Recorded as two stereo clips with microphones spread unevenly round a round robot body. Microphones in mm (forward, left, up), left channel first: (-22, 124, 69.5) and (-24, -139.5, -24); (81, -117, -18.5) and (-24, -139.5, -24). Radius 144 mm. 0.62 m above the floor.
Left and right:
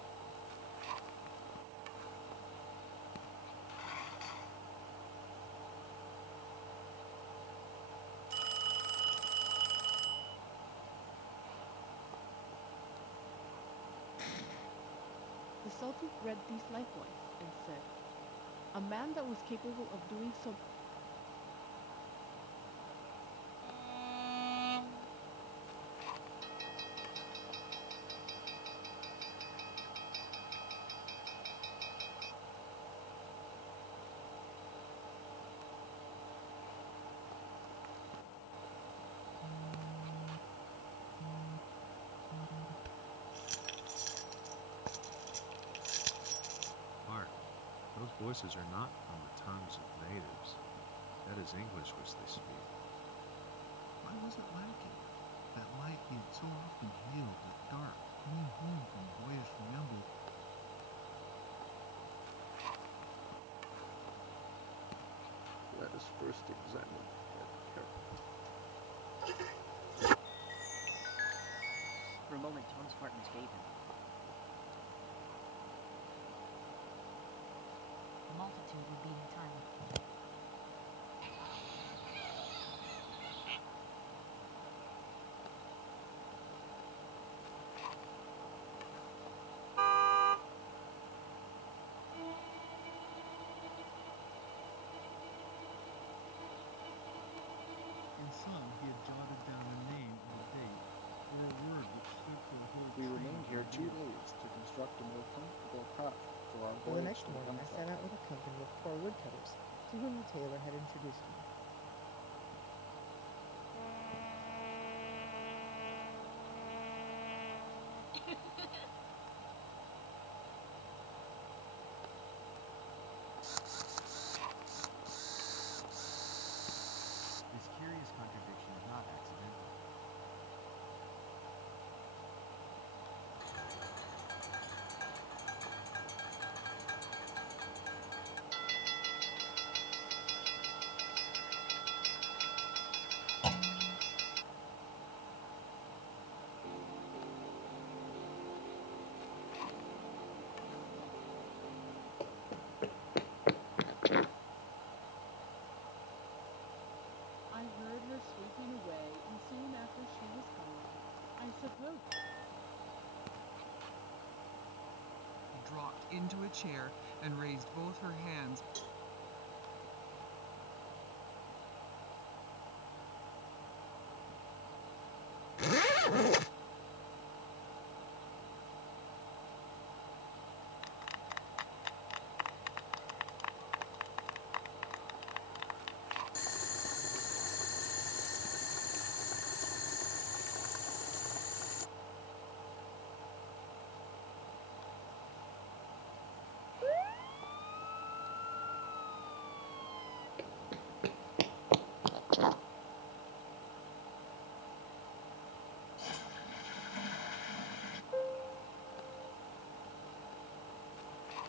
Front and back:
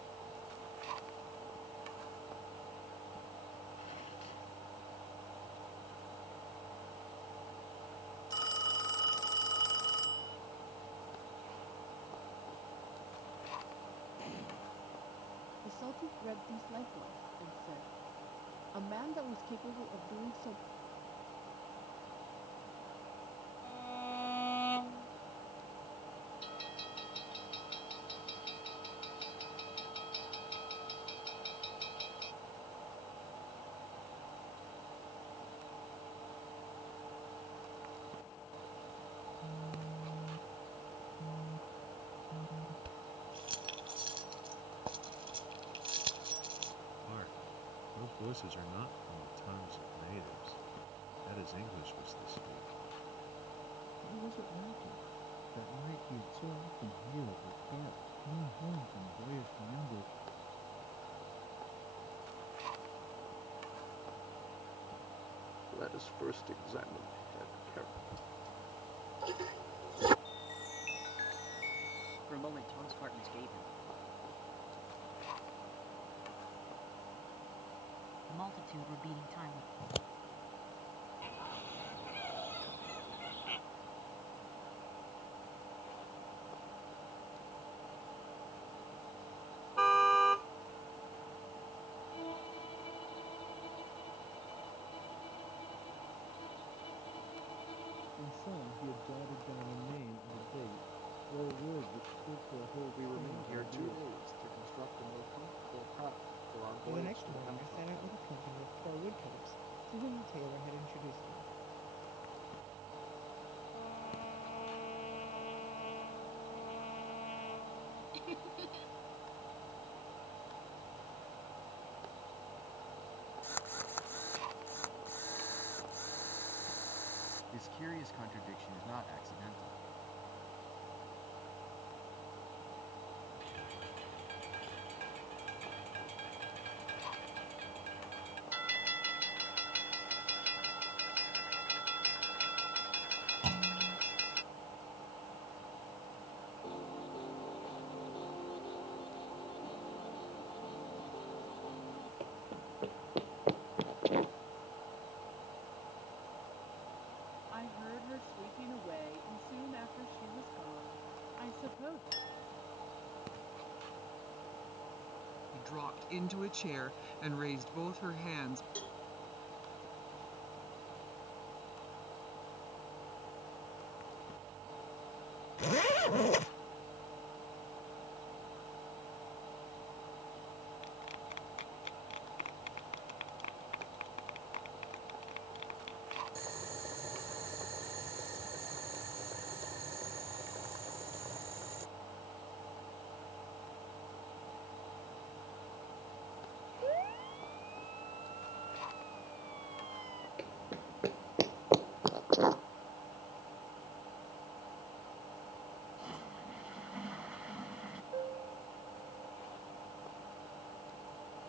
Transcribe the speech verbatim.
The Sultan read these likewise, and said, "A man that was capable of doing so Those voices are not from the tongues of natives. That is English which they speak." Why was it lacking? That night he had so often hailed the dark, clean horn from boyish remembrance. Let us first examine the head carefully. For a moment, Tom's heart misgave him. The multitude were beating time with In some he had jotted down a name and a date, or a word which stood for a whole We remained here two days to construct a more comfortable craft for our voyage. The next morning I set out with a company of poor woodcutters, to whom the tailor had introduced me. This curious contradiction is not accidental. I heard her sweeping away, and soon after she was gone, I suppose. He dropped into a chair and raised both her hands.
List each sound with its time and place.
3.7 s dishes clattering: 65° left
8.3 s a phone ringing: 40° right
14.2 s an explosion: 70° left
15.6 s a woman speaking: 155° right
23.6 s a violin: 60° right
26.4 s a bell: 20° right
39.2 s a phone buzzing: 40° left
42.9 s keys jangling: 130° right
47.1 s a man speaking: 165° left
54.0 s a man speaking: 65° left
65.7 s a man speaking: 70° right
68.0 s a toilet flushing: 120° right
70.2 s a chime: 40° left
72.3 s a man speaking: 60° right
78.3 s a man speaking: 90° right
79.8 s scissors: 20° right
81.2 s a bird: 60° right
89.8 s a car horn: 80° right
92.1 s a violin: 20° right
98.2 s a man speaking: 70° left
103.0 s a man speaking: 170° left
106.9 s a man speaking: 165° left
113.7 s a trumpet: 25° left
118.1 s laughter: 160° left
123.4 s a drill: 60° right
127.5 s a man speaking: 75° right
133.3 s a bird: 165° left
138.5 s a bell: 95° right
143.4 s a clunk: 160° left
146.6 s a piano: 30° right
152.2 s running footsteps: 150° left; by 154.3 s 135° left
157.5 s a woman speaking: 115° right
162.1 s a clink: 20° right
165.5 s a woman speaking: 70° right
168.8 s a cowbell: 65° right
175.6 s a zipper: 35° left
180.8 s a clap: 55° left
186.3 s boiling: 135° left
196.8 s a siren: 175° right; by 200.3 s 165° right
200.4 s running footsteps: 120° left; by 202.6 s 105° right
206.0 s a toilet flushing: 105° left
208.1 s a piano: 160° left